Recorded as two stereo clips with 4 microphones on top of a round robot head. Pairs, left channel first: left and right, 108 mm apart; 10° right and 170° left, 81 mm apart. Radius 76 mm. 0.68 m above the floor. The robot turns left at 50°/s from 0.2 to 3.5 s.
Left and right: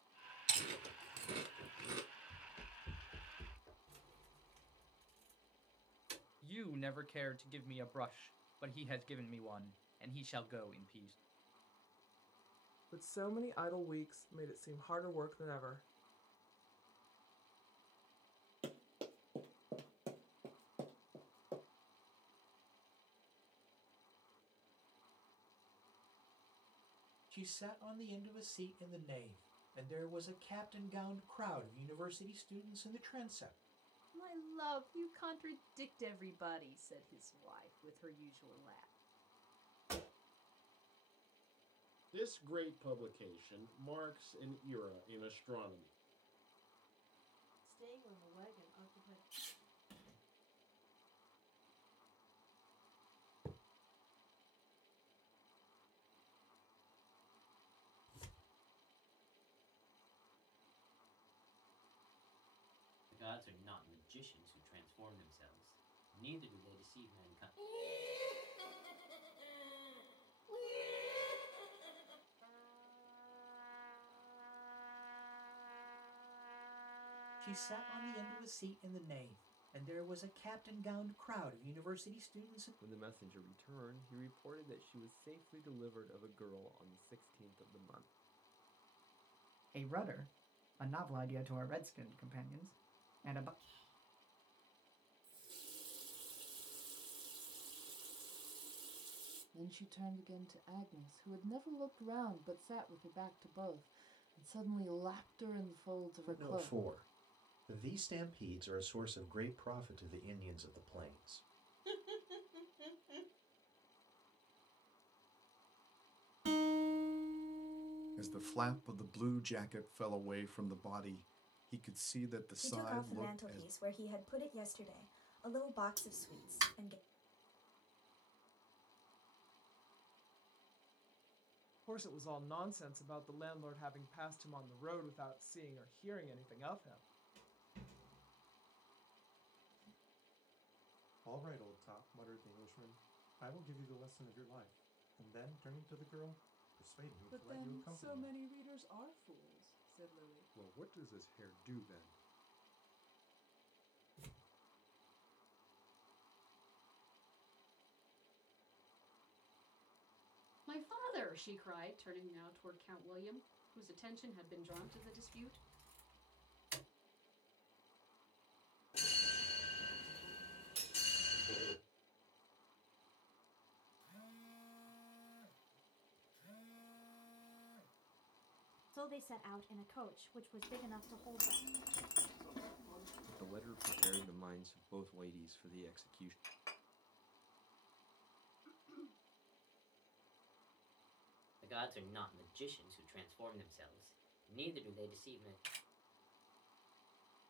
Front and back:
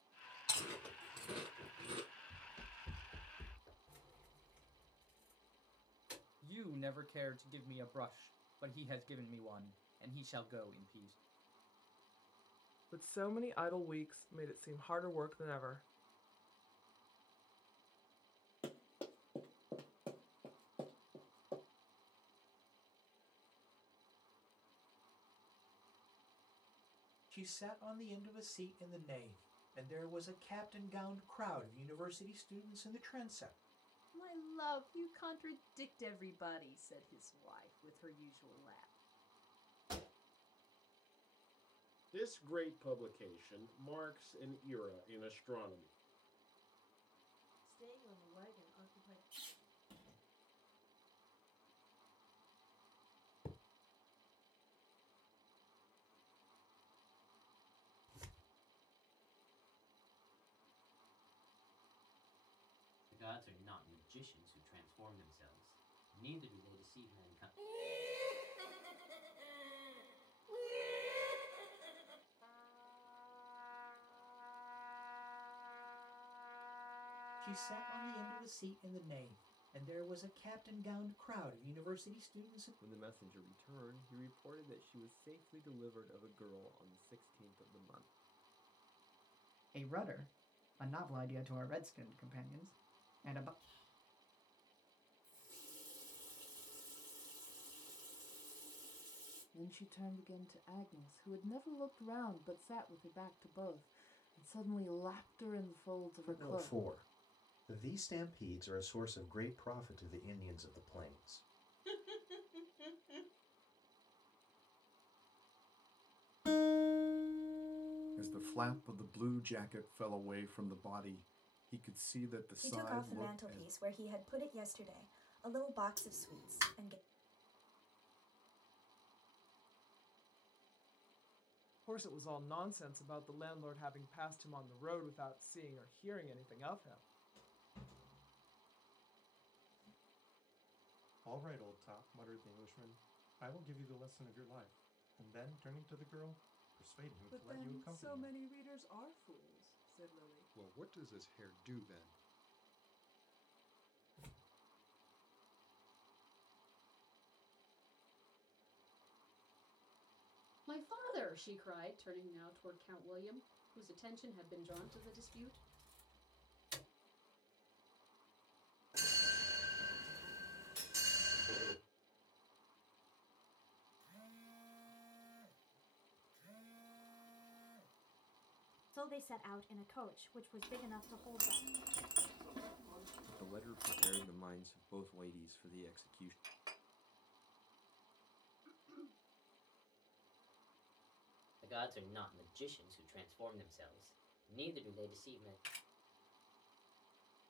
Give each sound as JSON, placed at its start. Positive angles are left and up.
{"t": 0.5, "sound": "chewing", "azimuth_deg": -70, "distance_m": 1.1}
{"t": 2.3, "sound": "running footsteps", "azimuth_deg": 170, "distance_m": 1.0}
{"t": 3.9, "sound": "keys jangling", "azimuth_deg": -110, "distance_m": 1.4}
{"t": 6.4, "sound": "a man speaking", "azimuth_deg": 170, "distance_m": 0.6}
{"t": 12.9, "sound": "a woman speaking", "azimuth_deg": 55, "distance_m": 0.6}
{"t": 18.6, "sound": "running footsteps", "azimuth_deg": -60, "distance_m": 0.9}
{"t": 27.3, "sound": "a man speaking", "azimuth_deg": -100, "distance_m": 1.5}
{"t": 34.1, "sound": "a woman speaking", "azimuth_deg": -40, "distance_m": 0.6}
{"t": 39.9, "sound": "a pop", "azimuth_deg": -155, "distance_m": 1.6}
{"t": 42.1, "sound": "a man speaking", "azimuth_deg": -95, "distance_m": 1.0}
{"t": 47.6, "sound": "a woman speaking", "azimuth_deg": -90, "distance_m": 1.2}
{"t": 49.3, "sound": "a squeak", "azimuth_deg": 180, "distance_m": 1.4}
{"t": 53.5, "sound": "a thud", "azimuth_deg": -15, "distance_m": 0.9}
{"t": 58.1, "sound": "tearing paper", "azimuth_deg": 130, "distance_m": 0.9}
{"t": 63.1, "sound": "a man speaking", "azimuth_deg": -140, "distance_m": 1.9}
{"t": 67.6, "sound": "laughter", "azimuth_deg": 120, "distance_m": 0.8}
{"t": 72.4, "sound": "a trumpet", "azimuth_deg": -100, "distance_m": 1.6}
{"t": 77.4, "sound": "a man speaking", "azimuth_deg": -150, "distance_m": 1.4}
{"t": 82.8, "sound": "a man speaking", "azimuth_deg": -150, "distance_m": 0.5}
{"t": 89.7, "sound": "a man speaking", "azimuth_deg": -135, "distance_m": 0.7}
{"t": 93.6, "sound": "whispering", "azimuth_deg": -95, "distance_m": 1.7}
{"t": 95.2, "sound": "a running tap", "azimuth_deg": -135, "distance_m": 1.5}
{"t": 99.5, "sound": "a woman speaking", "azimuth_deg": -60, "distance_m": 0.7}
{"t": 106.3, "sound": "a man speaking", "azimuth_deg": -55, "distance_m": 0.9}
{"t": 111.8, "sound": "laughter", "azimuth_deg": -80, "distance_m": 1.4}
{"t": 116.5, "sound": "a guitar", "azimuth_deg": -85, "distance_m": 1.5}
{"t": 118.2, "sound": "a man speaking", "azimuth_deg": -175, "distance_m": 0.7}
{"t": 122.6, "sound": "a woman speaking", "azimuth_deg": 135, "distance_m": 1.2}
{"t": 126.0, "sound": "a pop", "azimuth_deg": -135, "distance_m": 1.9}
{"t": 131.9, "sound": "a woman speaking", "azimuth_deg": 30, "distance_m": 0.6}
{"t": 137.3, "sound": "a rattle", "azimuth_deg": -80, "distance_m": 1.1}
{"t": 141.2, "sound": "a man speaking", "azimuth_deg": 100, "distance_m": 1.1}
{"t": 147.3, "sound": "a woman speaking", "azimuth_deg": -60, "distance_m": 0.7}
{"t": 150.6, "sound": "a man speaking", "azimuth_deg": 90, "distance_m": 0.5}
{"t": 154.2, "sound": "tearing paper", "azimuth_deg": -110, "distance_m": 0.9}
{"t": 160.7, "sound": "a woman speaking", "azimuth_deg": -165, "distance_m": 1.9}
{"t": 164.7, "sound": "keys jangling", "azimuth_deg": -160, "distance_m": 2.0}
{"t": 168.9, "sound": "a bell", "azimuth_deg": 120, "distance_m": 0.7}
{"t": 170.8, "sound": "cutlery clinking", "azimuth_deg": -105, "distance_m": 1.4}
{"t": 174.0, "sound": "a phone buzzing", "azimuth_deg": 130, "distance_m": 1.1}
{"t": 178.9, "sound": "a woman speaking", "azimuth_deg": 35, "distance_m": 0.7}
{"t": 180.6, "sound": "a clink", "azimuth_deg": 140, "distance_m": 0.7}
{"t": 183.3, "sound": "a man speaking", "azimuth_deg": -30, "distance_m": 0.5}
{"t": 186.4, "sound": "a clink", "azimuth_deg": 145, "distance_m": 0.6}
{"t": 188.7, "sound": "throat clearing", "azimuth_deg": 145, "distance_m": 0.9}
{"t": 191.6, "sound": "a man speaking", "azimuth_deg": -160, "distance_m": 1.7}
{"t": 195.6, "sound": "a camera shutter", "azimuth_deg": -95, "distance_m": 2.0}